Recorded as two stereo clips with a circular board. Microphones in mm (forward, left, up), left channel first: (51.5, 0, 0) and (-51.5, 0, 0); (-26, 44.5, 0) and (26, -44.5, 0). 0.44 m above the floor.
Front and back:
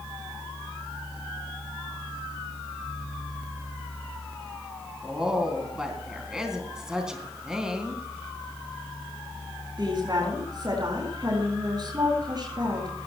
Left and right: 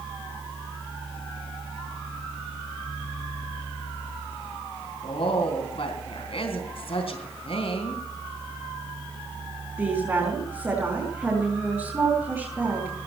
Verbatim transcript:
Oh, but there isn't such a thing. These, madam, said I, handing her a small plush bag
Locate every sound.
5.0 s a woman speaking: 95° left, 3.5 m
9.8 s a woman speaking: 125° right, 5.5 m